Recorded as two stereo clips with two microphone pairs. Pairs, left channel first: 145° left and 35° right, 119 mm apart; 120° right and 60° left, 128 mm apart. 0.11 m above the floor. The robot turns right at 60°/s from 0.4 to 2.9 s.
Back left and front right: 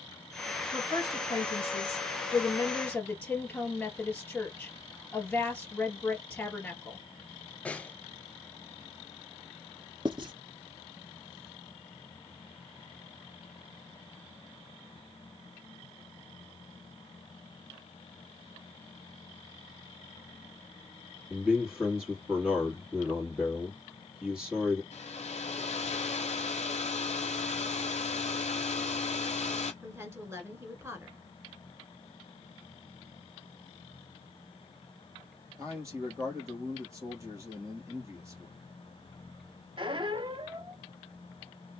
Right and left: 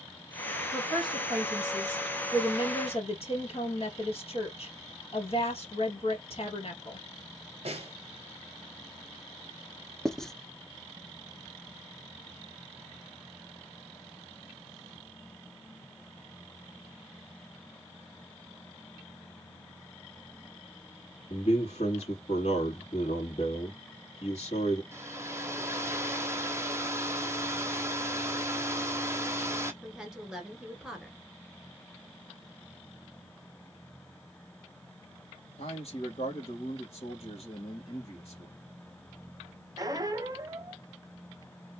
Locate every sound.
0.7 s a woman speaking: 90° left, 3 m; by 7.0 s 140° right, 3 m
7.7 s a snare drum: 70° left, 0.7 m
10.1 s writing: 40° right, 0.8 m
21.3 s a man speaking: 120° right, 2.5 m
24.9 s a hair dryer: 125° left, 0.9 m
29.8 s a woman speaking: 20° right, 1.5 m
35.6 s a man speaking: 95° right, 2 m
39.8 s a squeak: straight ahead, 0.5 m